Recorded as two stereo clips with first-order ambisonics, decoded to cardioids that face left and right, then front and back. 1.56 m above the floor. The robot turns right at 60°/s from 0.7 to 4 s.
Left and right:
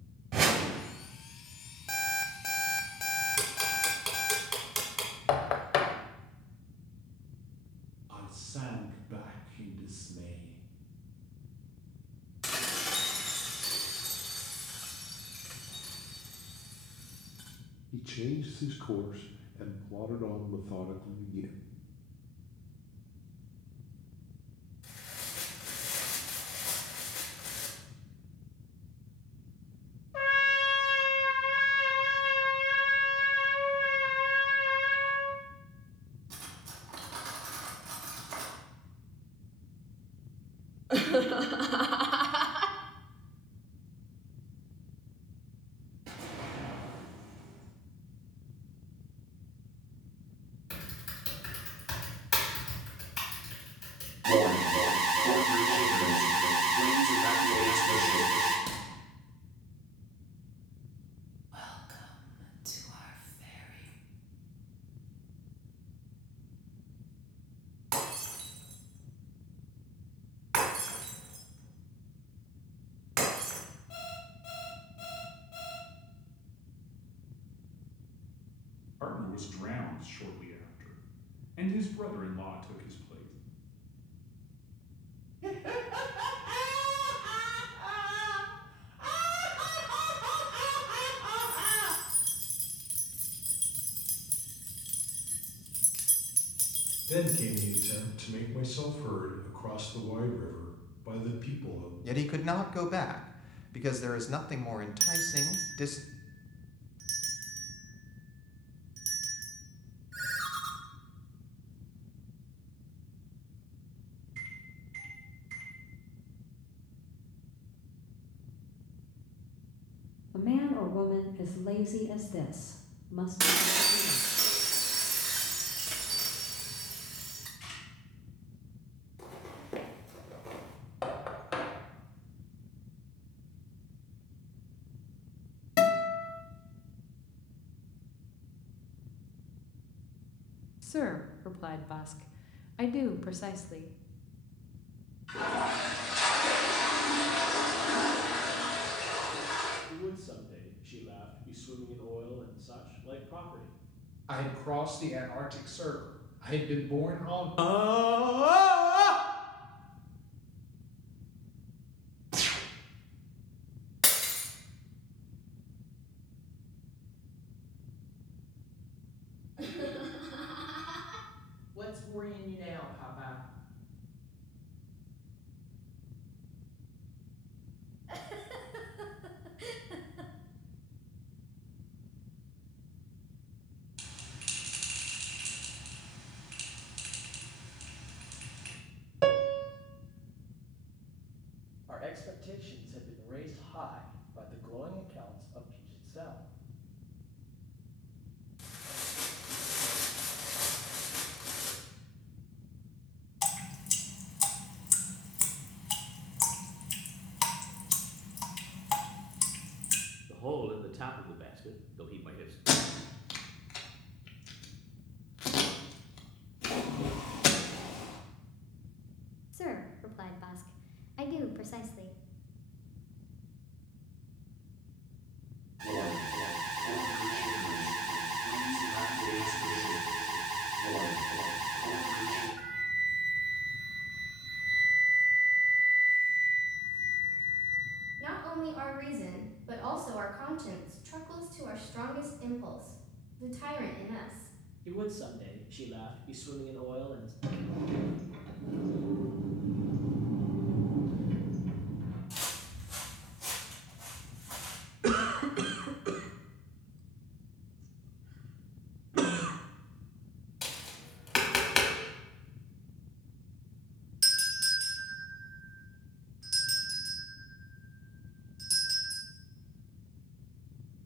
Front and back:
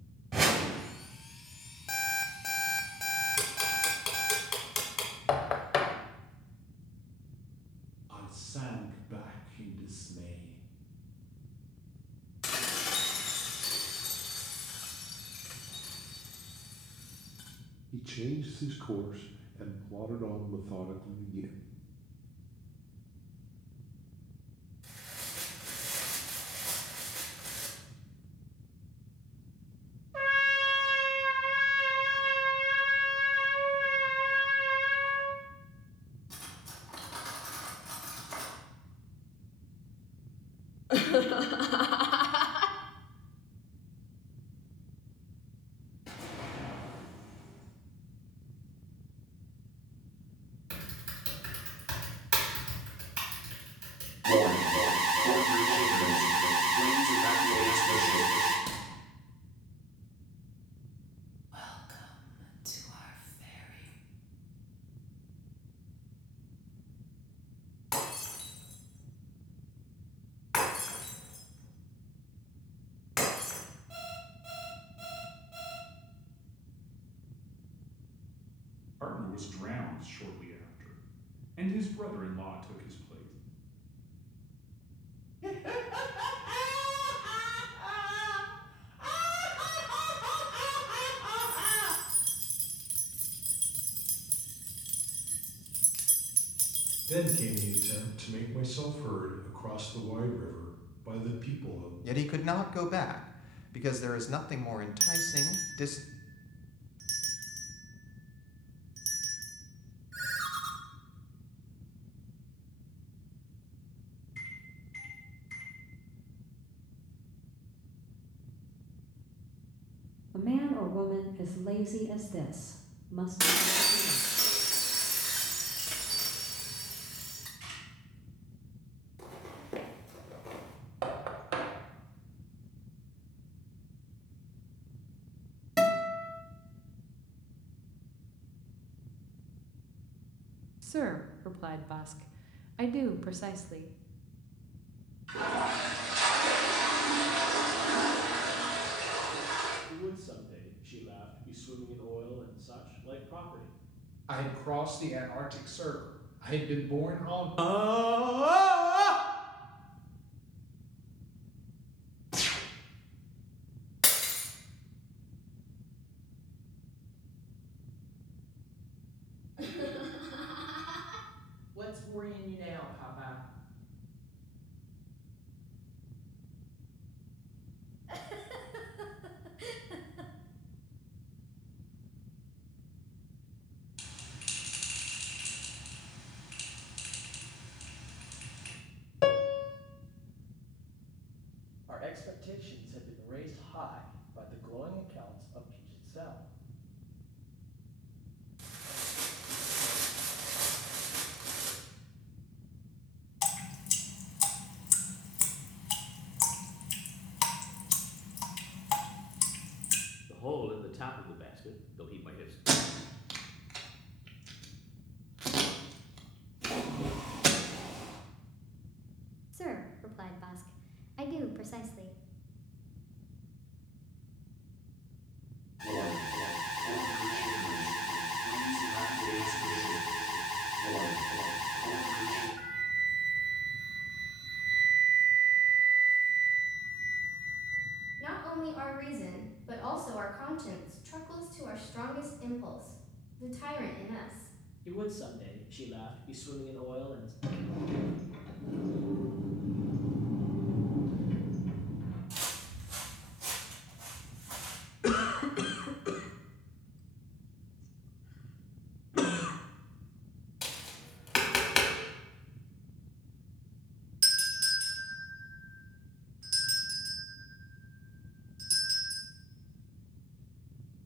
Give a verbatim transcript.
Sank back in dismay. He changed his course and plodded on methodically again. Partner was drowned shortly after, and his brother-in-law took his place. Then came the attempt to make myself heard across the wide river by the people of... Yet he could not go back, because there is nothing more enticing, dis... A man or woman as lazy as this must be Sir, replied Busk, I do, precisely. You would someday, she laughed, be swimming in oil and such, like property. I had crossed the Antarctic Circle. I had been born on... Oh! What's worrying you now, Papa? Our expectations have been raised high by the glowing accounts of Puget Sound. The hole in the top of the basket, though he might have... Sir, replied Busk, I do, precisely. Not only our reason, but also our conscience truckles to our strongest impulse, the tyrant in us. You would someday, she laughed, be swimming in oil and...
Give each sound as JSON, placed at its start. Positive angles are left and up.
{"t": 0.3, "sound": "a whoosh", "azimuth_deg": -100, "distance_m": 1.6}
{"t": 1.9, "sound": "an alarm clock", "azimuth_deg": 25, "distance_m": 0.9}
{"t": 3.4, "sound": "ticking", "azimuth_deg": -70, "distance_m": 1.4}
{"t": 5.3, "sound": "knocking", "azimuth_deg": 60, "distance_m": 0.5}
{"t": 8.1, "sound": "a man speaking", "azimuth_deg": -120, "distance_m": 1.2}
{"t": 12.4, "sound": "dishes clattering", "azimuth_deg": 10, "distance_m": 0.7}
{"t": 17.9, "sound": "a man speaking", "azimuth_deg": 110, "distance_m": 0.5}
{"t": 24.8, "sound": "tearing paper", "azimuth_deg": 120, "distance_m": 2.0}
{"t": 30.1, "sound": "a trumpet", "azimuth_deg": 130, "distance_m": 2.5}
{"t": 36.3, "sound": "cutlery clinking", "azimuth_deg": -100, "distance_m": 1.6}
{"t": 40.9, "sound": "laughter", "azimuth_deg": -15, "distance_m": 0.5}
{"t": 46.1, "sound": "an explosion", "azimuth_deg": -65, "distance_m": 3.0}
{"t": 50.7, "sound": "typing on a keyboard", "azimuth_deg": 165, "distance_m": 3.0}
{"t": 54.2, "sound": "an alarm", "azimuth_deg": -135, "distance_m": 1.2}
{"t": 58.7, "sound": "a crack", "azimuth_deg": -125, "distance_m": 1.4}
{"t": 61.5, "sound": "whispering", "azimuth_deg": -140, "distance_m": 2.0}
{"t": 67.9, "sound": "breaking glass", "azimuth_deg": -70, "distance_m": 3.5}
{"t": 73.9, "sound": "an alarm clock", "azimuth_deg": 115, "distance_m": 2.0}
{"t": 79.0, "sound": "a man speaking", "azimuth_deg": 110, "distance_m": 1.8}
{"t": 85.4, "sound": "laughter", "azimuth_deg": -90, "distance_m": 2.0}
{"t": 91.4, "sound": "keys jangling", "azimuth_deg": -160, "distance_m": 0.9}
{"t": 97.1, "sound": "a man speaking", "azimuth_deg": 125, "distance_m": 2.0}
{"t": 102.0, "sound": "a man speaking", "azimuth_deg": 25, "distance_m": 0.5}
{"t": 105.0, "sound": "a doorbell", "azimuth_deg": -130, "distance_m": 1.0}
{"t": 110.1, "sound": "a ringtone", "azimuth_deg": -135, "distance_m": 0.7}
{"t": 114.3, "sound": "a microwave", "azimuth_deg": -95, "distance_m": 3.5}
{"t": 120.3, "sound": "a woman speaking", "azimuth_deg": 110, "distance_m": 0.5}
{"t": 123.4, "sound": "dishes clattering", "azimuth_deg": -120, "distance_m": 0.9}
{"t": 127.6, "sound": "a camera shutter", "azimuth_deg": 160, "distance_m": 3.0}
{"t": 129.2, "sound": "footsteps", "azimuth_deg": 150, "distance_m": 1.6}
{"t": 131.0, "sound": "knocking", "azimuth_deg": 165, "distance_m": 0.9}
{"t": 135.8, "sound": "a guitar", "azimuth_deg": 105, "distance_m": 1.7}
{"t": 140.8, "sound": "a woman speaking", "azimuth_deg": 145, "distance_m": 0.6}
{"t": 145.3, "sound": "a toilet flushing", "azimuth_deg": 165, "distance_m": 2.5}
{"t": 149.9, "sound": "a man speaking", "azimuth_deg": 180, "distance_m": 3.0}
{"t": 154.3, "sound": "a man speaking", "azimuth_deg": -155, "distance_m": 2.0}
{"t": 157.6, "sound": "a scream", "azimuth_deg": 90, "distance_m": 0.7}
{"t": 162.3, "sound": "a gunshot", "azimuth_deg": -85, "distance_m": 1.1}
{"t": 164.0, "sound": "breaking glass", "azimuth_deg": 35, "distance_m": 1.1}
{"t": 169.6, "sound": "laughter", "azimuth_deg": -150, "distance_m": 3.0}
{"t": 171.8, "sound": "a woman speaking", "azimuth_deg": 150, "distance_m": 3.0}
{"t": 178.1, "sound": "a giggle", "azimuth_deg": -135, "distance_m": 0.9}
{"t": 184.0, "sound": "a bell", "azimuth_deg": -100, "distance_m": 1.6}
{"t": 189.2, "sound": "a piano", "azimuth_deg": -40, "distance_m": 0.8}
{"t": 191.9, "sound": "a man speaking", "azimuth_deg": -165, "distance_m": 3.0}
{"t": 198.6, "sound": "tearing paper", "azimuth_deg": 155, "distance_m": 1.0}
{"t": 203.4, "sound": "dripping", "azimuth_deg": 30, "distance_m": 0.7}
{"t": 210.3, "sound": "a man speaking", "azimuth_deg": -60, "distance_m": 0.6}
{"t": 212.7, "sound": "tape being pulled", "azimuth_deg": 125, "distance_m": 0.9}
{"t": 216.6, "sound": "a splash", "azimuth_deg": 95, "distance_m": 2.0}
{"t": 219.5, "sound": "a woman speaking", "azimuth_deg": 105, "distance_m": 0.7}
{"t": 225.8, "sound": "an alarm", "azimuth_deg": -90, "distance_m": 3.0}
{"t": 232.6, "sound": "a flute", "azimuth_deg": -135, "distance_m": 1.5}
{"t": 238.2, "sound": "a woman speaking", "azimuth_deg": -80, "distance_m": 2.0}
{"t": 244.8, "sound": "a man speaking", "azimuth_deg": -65, "distance_m": 2.5}
{"t": 247.4, "sound": "a sliding door", "azimuth_deg": -70, "distance_m": 2.0}
{"t": 252.3, "sound": "footsteps", "azimuth_deg": 175, "distance_m": 2.0}
{"t": 255.0, "sound": "a cough", "azimuth_deg": -65, "distance_m": 0.6}
{"t": 260.6, "sound": "tapping", "azimuth_deg": 45, "distance_m": 1.0}
{"t": 264.2, "sound": "a doorbell", "azimuth_deg": -160, "distance_m": 2.0}